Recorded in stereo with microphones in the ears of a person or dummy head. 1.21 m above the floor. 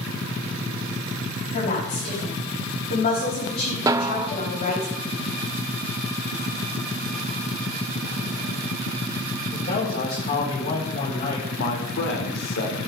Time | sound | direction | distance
1.5 | a woman speaking | 50° left (ahead or behind) | 6.5 m
3.9 | a snare drum | 20° right (ahead or behind) | 0.9 m
9.5 | a man speaking | 50° left (ahead or behind) | 5.5 m
11.6 | a man speaking | 70° left (ahead or behind) | 4 m